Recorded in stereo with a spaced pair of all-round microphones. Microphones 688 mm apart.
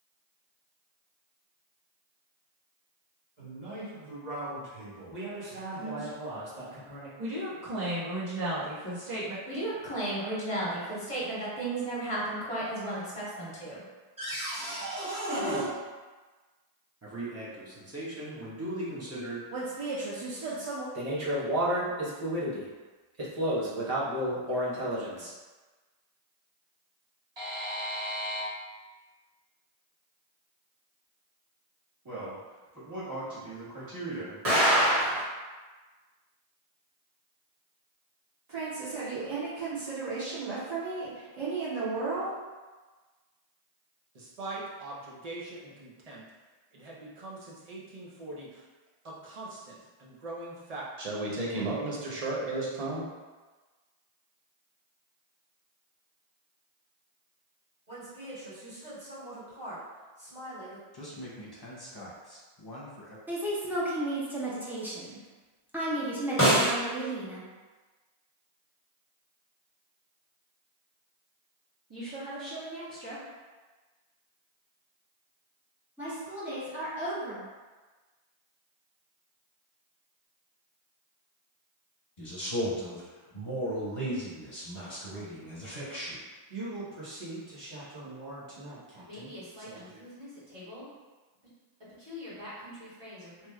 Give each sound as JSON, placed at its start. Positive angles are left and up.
{"t": 3.4, "sound": "a man speaking", "side_deg": -65, "distance_m": 1.6}
{"t": 5.1, "sound": "a man speaking", "side_deg": -75, "distance_m": 1.3}
{"t": 7.2, "sound": "a woman speaking", "side_deg": -85, "distance_m": 1.5}
{"t": 9.5, "sound": "a woman speaking", "side_deg": 50, "distance_m": 1.0}
{"t": 14.2, "sound": "a cupboard door", "side_deg": -30, "distance_m": 1.4}
{"t": 17.0, "sound": "a man speaking", "side_deg": -20, "distance_m": 0.8}
{"t": 19.5, "sound": "a woman speaking", "side_deg": -50, "distance_m": 0.5}
{"t": 20.9, "sound": "a man speaking", "side_deg": -65, "distance_m": 1.0}
{"t": 27.4, "sound": "a buzzer", "side_deg": -40, "distance_m": 1.0}
{"t": 32.0, "sound": "a man speaking", "side_deg": -30, "distance_m": 1.4}
{"t": 34.5, "sound": "an explosion", "side_deg": -65, "distance_m": 1.7}
{"t": 38.5, "sound": "a woman speaking", "side_deg": -65, "distance_m": 1.2}
{"t": 44.1, "sound": "a man speaking", "side_deg": -60, "distance_m": 0.8}
{"t": 51.0, "sound": "a man speaking", "side_deg": -60, "distance_m": 0.9}
{"t": 57.9, "sound": "a woman speaking", "side_deg": -80, "distance_m": 2.0}
{"t": 60.9, "sound": "a man speaking", "side_deg": 35, "distance_m": 0.7}
{"t": 63.3, "sound": "a woman speaking", "side_deg": -5, "distance_m": 0.5}
{"t": 66.4, "sound": "a snare drum", "side_deg": 20, "distance_m": 0.9}
{"t": 71.9, "sound": "a woman speaking", "side_deg": -30, "distance_m": 1.0}
{"t": 76.0, "sound": "a woman speaking", "side_deg": -5, "distance_m": 1.8}
{"t": 82.2, "sound": "a man speaking", "side_deg": 50, "distance_m": 1.1}
{"t": 86.5, "sound": "a man speaking", "side_deg": -85, "distance_m": 1.2}
{"t": 89.0, "sound": "a woman speaking", "side_deg": -70, "distance_m": 1.8}